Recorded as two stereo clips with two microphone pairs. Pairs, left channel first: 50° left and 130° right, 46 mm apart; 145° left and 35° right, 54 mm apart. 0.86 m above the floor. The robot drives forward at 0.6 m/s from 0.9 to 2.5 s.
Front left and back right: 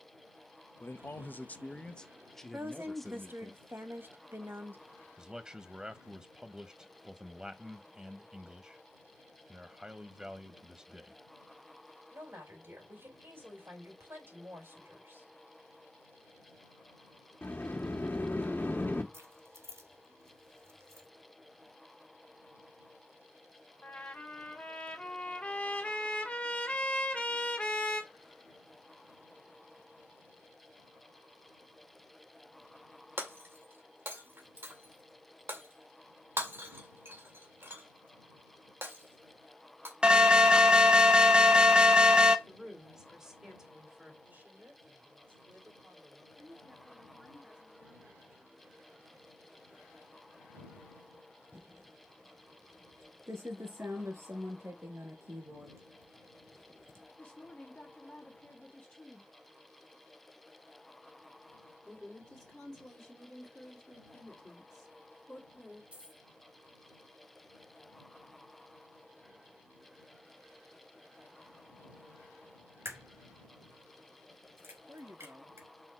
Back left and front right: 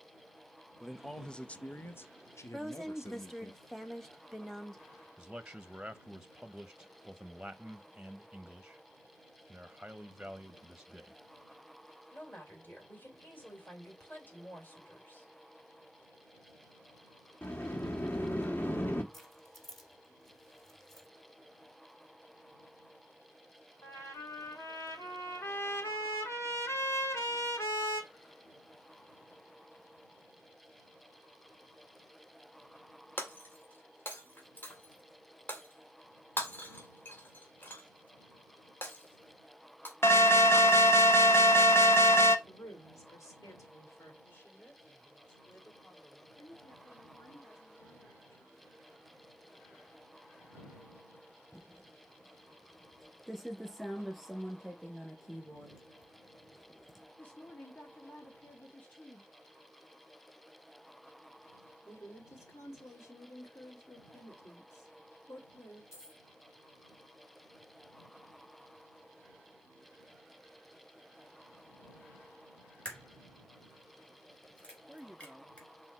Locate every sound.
0.8 s a man speaking: 60° left, 0.8 m; by 3.5 s 140° left, 0.9 m
2.5 s a woman speaking: 130° right, 1.3 m
5.2 s a man speaking: 90° right, 0.7 m
12.1 s a woman speaking: 155° right, 5 m
17.4 s a sliding door: 95° left, 1.1 m
19.1 s keys jangling: 130° right, 1.3 m
23.8 s a trumpet: 120° left, 2.5 m
33.2 s breaking glass: 160° right, 2 m
40.0 s an alarm: 170° left, 0.9 m
42.5 s a woman speaking: 155° left, 3 m
44.2 s a woman speaking: 170° right, 4 m
46.4 s a woman speaking: 165° left, 3.5 m
51.5 s typing on a keyboard: 125° right, 3.5 m
57.2 s a woman speaking: 105° left, 1.2 m
61.9 s a woman speaking: 135° left, 3 m
65.9 s a dropped coin: 175° left, 3 m
72.8 s a crack: 145° right, 4 m
74.9 s a woman speaking: 110° right, 1.3 m